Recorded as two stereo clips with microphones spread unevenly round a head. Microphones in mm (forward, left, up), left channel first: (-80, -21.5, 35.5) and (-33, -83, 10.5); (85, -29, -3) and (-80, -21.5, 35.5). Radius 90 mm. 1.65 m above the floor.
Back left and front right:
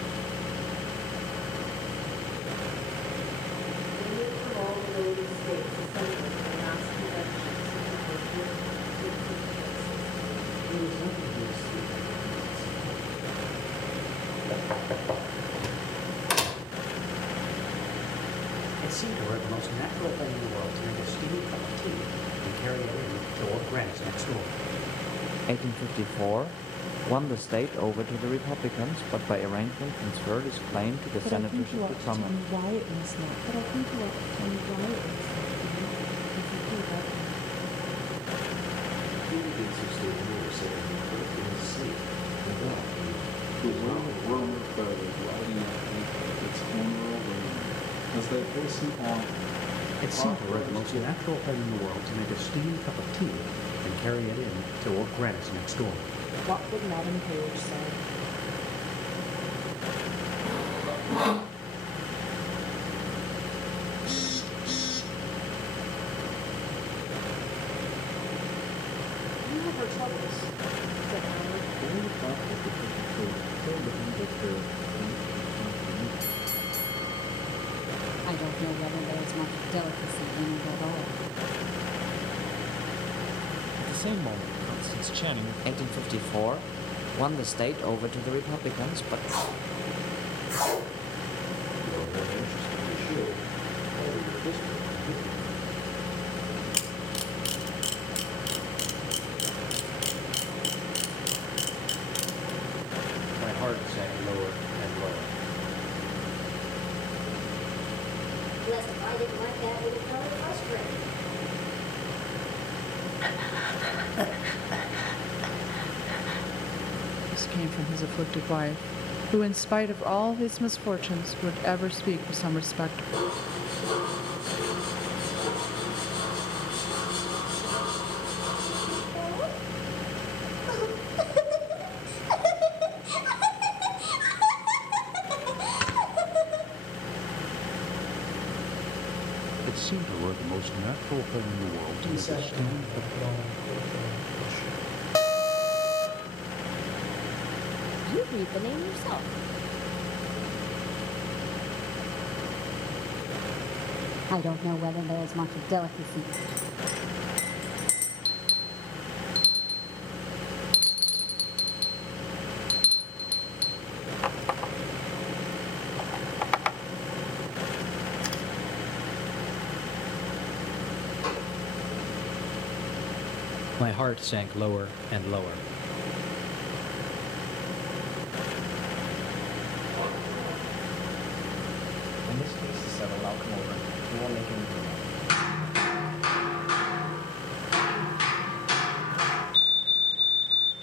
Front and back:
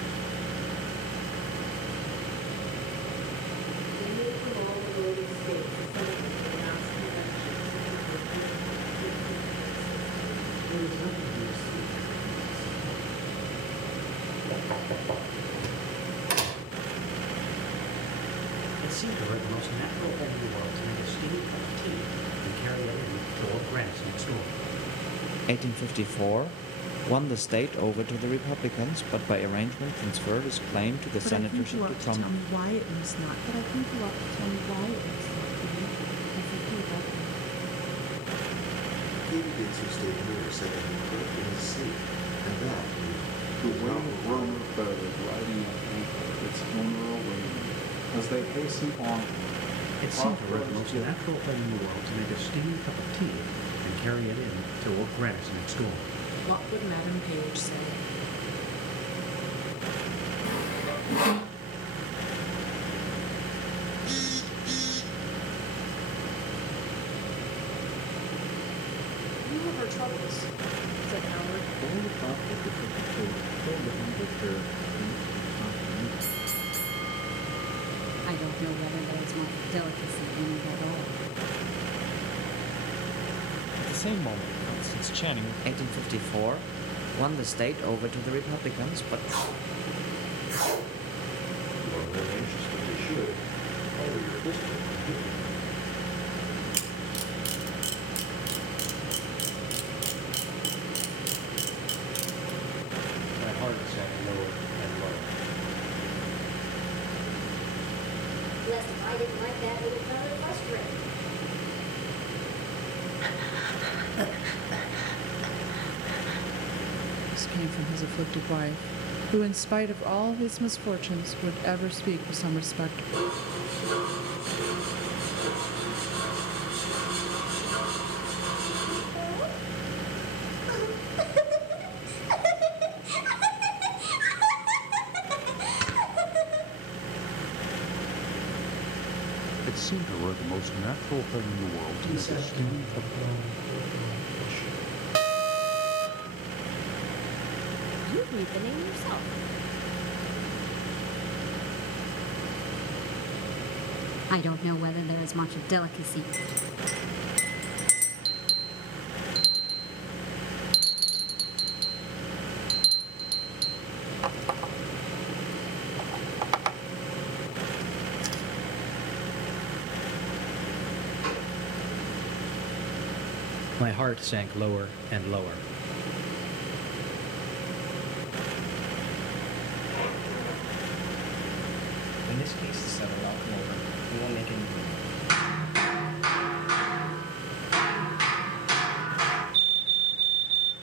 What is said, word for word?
At Cedar, the most natural thing in the world to make a steamy cup of tea and carry it in to old Greenwich next door. eighteen fifty-four won the state over to the Republicans, but by arrangement transferred his claim to the but senatorship to Trump. Why it was not. But I think you ought to tell me why it was not. David Gates of State Moore said that he worked in his sleep and that the William Romer feathers riding up its funeral as they hasten on. It seemed to the most natural thing in the world to make a steamy cup of tea and carry it in to old Greenwich next door. What would Madame Page say? You have her troubles, said Howard. Only the thought that the people filled him with their I don't know whether there is much delicacy in it at all. At the same moment, Constance Channing, eighteen fifty-four, won the state over to the Republicans, but... You are very anxious to be sure over your history. My heart sank lower and lower. Lest if I didn't like that, it would have been frustrating. This came from his afflicted wife, who, in spite of all his misfortunes, would ever speak with some respect. It seemed to her the most natural thing in the world to make a steamy cup of You read the name yourself. I don't know whether there is much of delicacy. My heart sank lower and lower. In this case, the seven will come over. We won't make any room.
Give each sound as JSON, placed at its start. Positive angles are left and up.
{"t": 4.0, "sound": "a woman speaking", "azimuth_deg": -165, "distance_m": 8.5}
{"t": 10.7, "sound": "a man speaking", "azimuth_deg": 145, "distance_m": 6.0}
{"t": 14.5, "sound": "knocking", "azimuth_deg": -150, "distance_m": 4.0}
{"t": 18.8, "sound": "a man speaking", "azimuth_deg": 170, "distance_m": 4.0}
{"t": 25.5, "sound": "a man speaking", "azimuth_deg": 45, "distance_m": 0.6}
{"t": 31.2, "sound": "a woman speaking", "azimuth_deg": -20, "distance_m": 1.0}
{"t": 33.5, "sound": "a woman speaking", "azimuth_deg": 70, "distance_m": 1.7}
{"t": 39.2, "sound": "a man speaking", "azimuth_deg": 70, "distance_m": 4.0}
{"t": 43.6, "sound": "a man speaking", "azimuth_deg": 95, "distance_m": 4.0}
{"t": 50.0, "sound": "a man speaking", "azimuth_deg": 165, "distance_m": 1.6}
{"t": 56.5, "sound": "a woman speaking", "azimuth_deg": 25, "distance_m": 1.3}
{"t": 60.4, "sound": "sawing", "azimuth_deg": 50, "distance_m": 1.4}
{"t": 64.1, "sound": "a phone buzzing", "azimuth_deg": 120, "distance_m": 1.7}
{"t": 69.5, "sound": "a woman speaking", "azimuth_deg": 65, "distance_m": 2.5}
{"t": 71.8, "sound": "a man speaking", "azimuth_deg": 80, "distance_m": 2.0}
{"t": 76.2, "sound": "a bell", "azimuth_deg": 170, "distance_m": 9.5}
{"t": 78.2, "sound": "a woman speaking", "azimuth_deg": 140, "distance_m": 1.1}
{"t": 83.8, "sound": "a man speaking", "azimuth_deg": -60, "distance_m": 0.6}
{"t": 85.7, "sound": "a man speaking", "azimuth_deg": 135, "distance_m": 1.0}
{"t": 89.3, "sound": "tape being pulled", "azimuth_deg": 180, "distance_m": 9.0}
{"t": 91.8, "sound": "a man speaking", "azimuth_deg": 95, "distance_m": 4.5}
{"t": 96.7, "sound": "a camera shutter", "azimuth_deg": -155, "distance_m": 3.0}
{"t": 103.4, "sound": "a man speaking", "azimuth_deg": -130, "distance_m": 4.0}
{"t": 108.7, "sound": "a woman speaking", "azimuth_deg": 125, "distance_m": 7.0}
{"t": 113.2, "sound": "breathing", "azimuth_deg": -170, "distance_m": 3.0}
{"t": 117.3, "sound": "a woman speaking", "azimuth_deg": -170, "distance_m": 0.6}
{"t": 123.1, "sound": "dishes clattering", "azimuth_deg": 140, "distance_m": 4.0}
{"t": 129.2, "sound": "laughter", "azimuth_deg": 145, "distance_m": 3.0}
{"t": 135.8, "sound": "snoring", "azimuth_deg": -165, "distance_m": 5.0}
{"t": 139.7, "sound": "a man speaking", "azimuth_deg": -75, "distance_m": 0.6}
{"t": 142.0, "sound": "a man speaking", "azimuth_deg": 165, "distance_m": 6.0}
{"t": 145.2, "sound": "an alarm", "azimuth_deg": 180, "distance_m": 1.6}
{"t": 148.1, "sound": "a woman speaking", "azimuth_deg": 150, "distance_m": 0.6}
{"t": 154.3, "sound": "a woman speaking", "azimuth_deg": 25, "distance_m": 0.5}
{"t": 156.3, "sound": "a clink", "azimuth_deg": 95, "distance_m": 3.0}
{"t": 158.2, "sound": "a bell", "azimuth_deg": 160, "distance_m": 0.8}
{"t": 164.2, "sound": "a running tap", "azimuth_deg": 155, "distance_m": 0.7}
{"t": 171.2, "sound": "a gunshot", "azimuth_deg": 160, "distance_m": 9.0}
{"t": 173.8, "sound": "a man speaking", "azimuth_deg": 125, "distance_m": 0.6}
{"t": 179.9, "sound": "a squeak", "azimuth_deg": -50, "distance_m": 1.6}
{"t": 182.3, "sound": "a man speaking", "azimuth_deg": 45, "distance_m": 2.0}
{"t": 185.3, "sound": "hammering", "azimuth_deg": 115, "distance_m": 6.0}
{"t": 189.5, "sound": "a fire alarm", "azimuth_deg": -150, "distance_m": 1.8}